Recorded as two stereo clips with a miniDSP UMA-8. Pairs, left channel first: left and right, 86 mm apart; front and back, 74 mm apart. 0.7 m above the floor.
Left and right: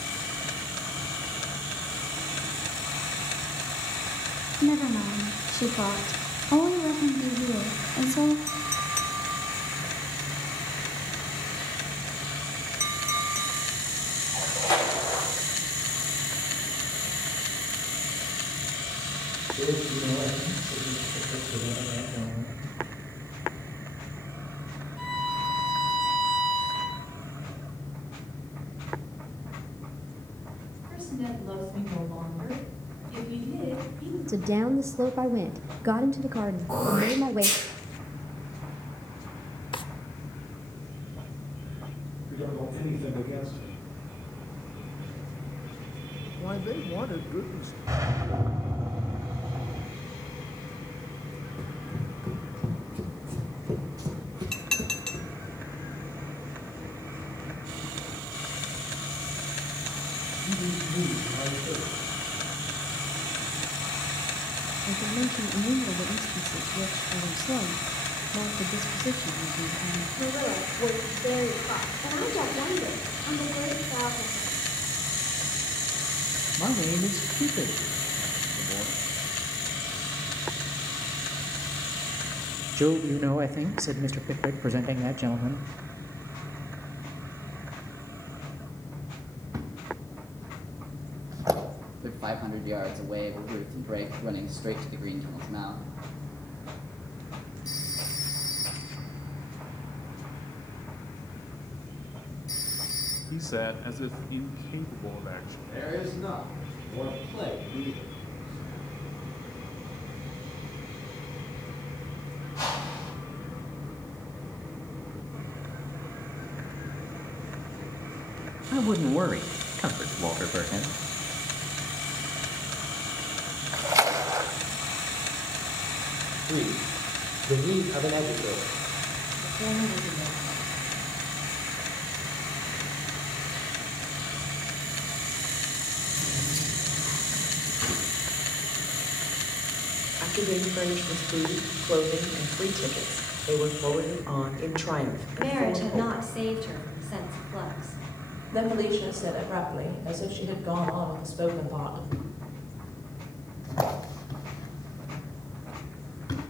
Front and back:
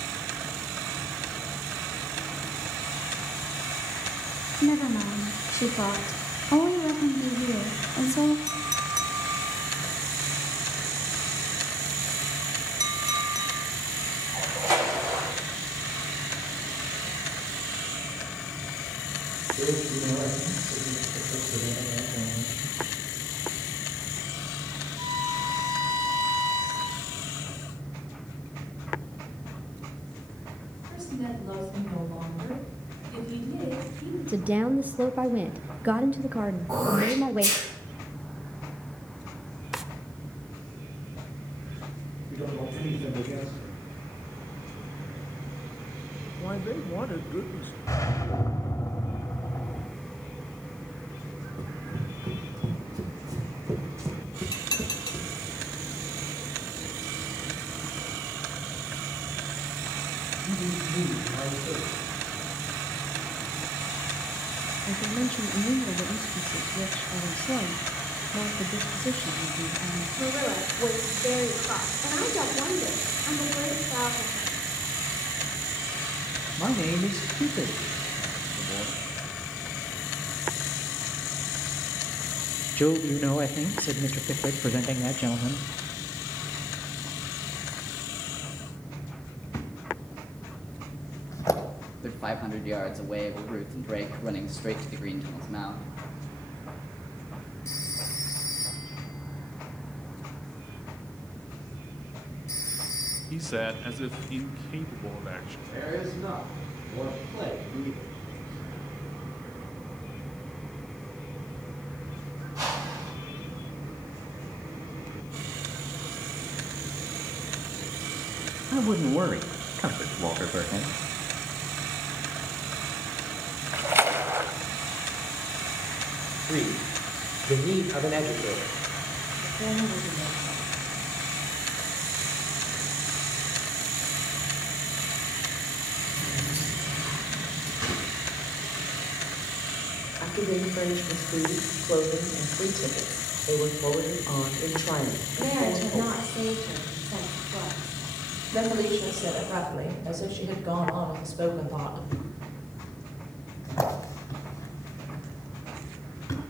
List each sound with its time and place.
4.6 s a woman speaking: 40° left, 1.1 m
8.5 s a clink: 145° right, 0.5 m
14.3 s a splash: 140° left, 7.5 m
19.5 s a man speaking: 175° left, 3 m
25.0 s a violin: straight behind, 3.5 m
30.9 s a woman speaking: 165° right, 5.5 m
34.3 s a woman speaking: 120° right, 0.6 m
36.7 s throat clearing: 150° left, 8.5 m
39.7 s a drawer: 95° left, 0.6 m
42.3 s a man speaking: 130° left, 8.5 m
46.4 s a man speaking: 50° left, 0.8 m
47.9 s a whoosh: 40° right, 1.8 m
51.6 s running footsteps: 175° left, 2.5 m; by 55.3 s 110° right, 3 m
54.5 s dishes clattering: 10° left, 1.2 m
60.4 s a man speaking: 95° left, 3.5 m
64.9 s a woman speaking: 65° left, 0.9 m
70.2 s a woman speaking: 85° left, 2.5 m
76.6 s a man speaking: 70° left, 1.0 m
82.8 s a man speaking: 55° right, 0.6 m
89.5 s a thud: 40° right, 1.1 m
92.0 s a man speaking: 85° right, 0.9 m
97.7 s a phone ringing: 45° left, 1.8 m
103.3 s a man speaking: 90° left, 0.7 m
105.7 s a man speaking: 150° left, 8.5 m
112.5 s a whoosh: 140° left, 8.5 m
118.7 s a man speaking: 165° right, 1.0 m
123.7 s a splash: 130° right, 0.7 m
126.5 s a man speaking: 105° right, 1.7 m
129.4 s a woman speaking: 65° left, 1.4 m
136.2 s keys jangling: 120° right, 4.5 m
137.8 s snoring: 155° left, 6 m
140.2 s a woman speaking: straight ahead, 2.5 m
145.4 s a woman speaking: 175° right, 3.5 m
148.5 s a woman speaking: 145° right, 3 m
152.1 s a thud: 45° left, 2 m